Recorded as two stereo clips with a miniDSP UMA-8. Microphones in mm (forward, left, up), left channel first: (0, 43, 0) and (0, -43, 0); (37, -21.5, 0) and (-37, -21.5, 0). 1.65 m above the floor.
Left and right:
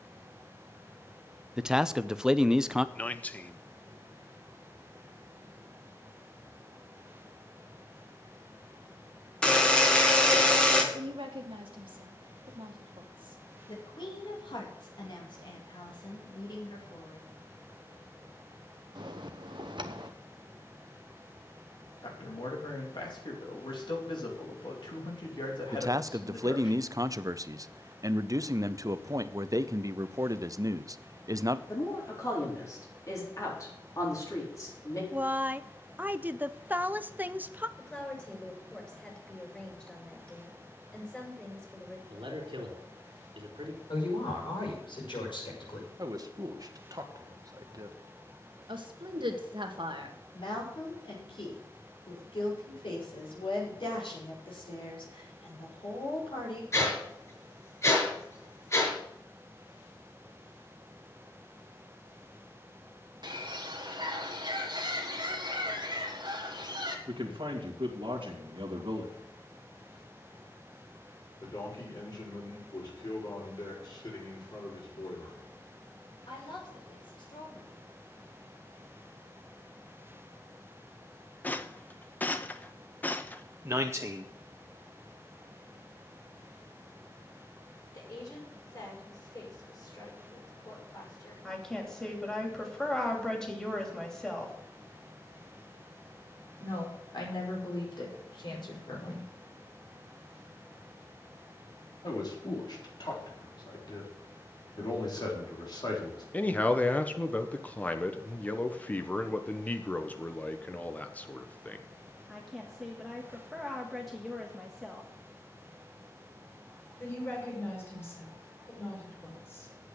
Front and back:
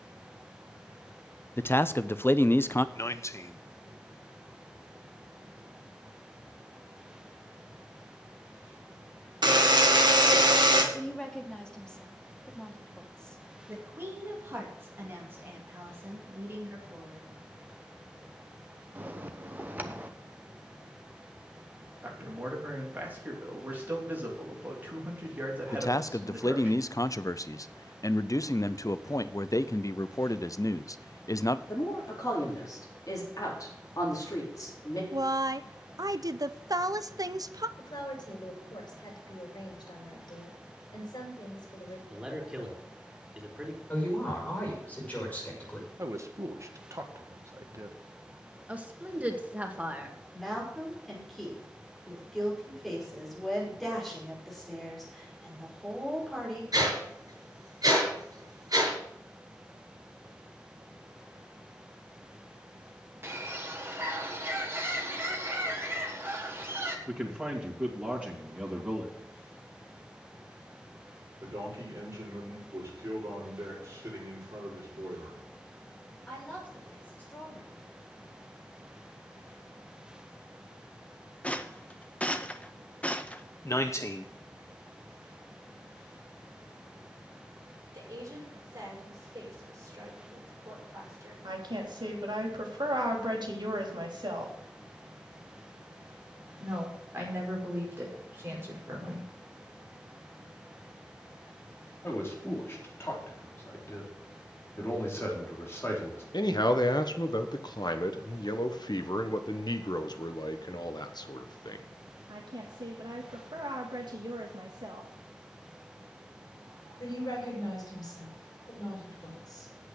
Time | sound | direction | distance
1.6 | a man speaking | 15° right | 0.5 m
3.0 | a man speaking | 25° left | 0.6 m
9.4 | a buzzer | 170° left | 1.8 m
10.9 | a woman speaking | 80° right | 1.9 m
13.7 | a woman speaking | 120° left | 3 m
18.9 | a bell | 110° right | 0.9 m
22.0 | a man speaking | 115° left | 3.5 m
25.7 | a man speaking | 40° right | 0.6 m
31.7 | a woman speaking | 40° left | 4 m
35.1 | a woman speaking | 155° right | 0.6 m
37.8 | a woman speaking | 15° left | 5 m
42.1 | a man speaking | 100° right | 3 m
43.9 | a woman speaking | 70° left | 6 m
46.0 | a man speaking | 130° right | 1.5 m
48.7 | a woman speaking | 110° right | 1.9 m
50.3 | a woman speaking | 90° left | 5.5 m
56.7 | a whoosh | 145° left | 6.5 m
63.2 | a bird | 120° right | 1.8 m
67.1 | a man speaking | 105° right | 2.5 m
71.4 | a man speaking | 130° left | 5.5 m
76.3 | a woman speaking | 70° left | 5.5 m
81.4 | a rattle | 45° left | 0.8 m
83.7 | a man speaking | 40° right | 0.6 m
87.9 | a woman speaking | 135° left | 5.5 m
91.4 | a woman speaking | 175° left | 3 m
96.6 | a woman speaking | 120° left | 5 m
102.0 | a man speaking | 55° left | 4 m
106.3 | a man speaking | 20° left | 1.2 m
112.3 | a woman speaking | 175° right | 1.6 m
117.0 | a woman speaking | 30° left | 5 m